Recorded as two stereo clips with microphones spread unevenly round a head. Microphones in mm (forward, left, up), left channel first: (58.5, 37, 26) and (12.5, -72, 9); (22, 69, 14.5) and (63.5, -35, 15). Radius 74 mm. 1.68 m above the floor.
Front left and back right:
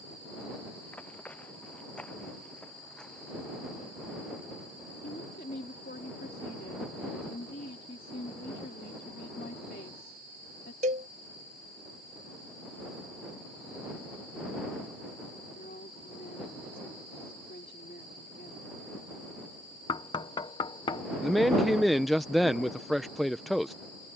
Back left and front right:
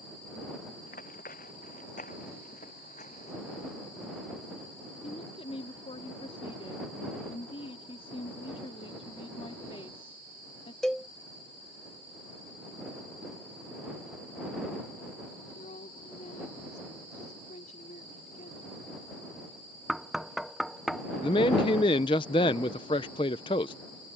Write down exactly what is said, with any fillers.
He looked at me before he proceeded. Indeed, he seemed leisurely to read my face. At They're all French and American together. The man came in just then with a fresh plate of toast.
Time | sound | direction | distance
0.8 | running footsteps | 145° left | ?
5.0 | a woman speaking | 75° left | ?
10.8 | a cowbell | 160° right | ?
15.6 | a woman speaking | 100° left | ?
19.9 | knocking | 20° left | ?
21.2 | a man speaking | 150° left | ?